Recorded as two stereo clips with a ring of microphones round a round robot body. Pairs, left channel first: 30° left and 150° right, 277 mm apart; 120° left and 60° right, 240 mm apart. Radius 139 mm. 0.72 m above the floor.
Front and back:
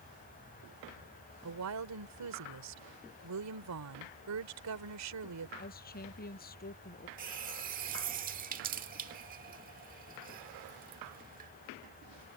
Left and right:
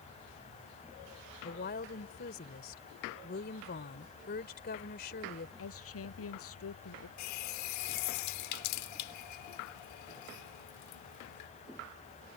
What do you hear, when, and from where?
1.4 s a woman speaking: straight behind
5.6 s a woman speaking: 90° left
7.2 s a running tap: 150° left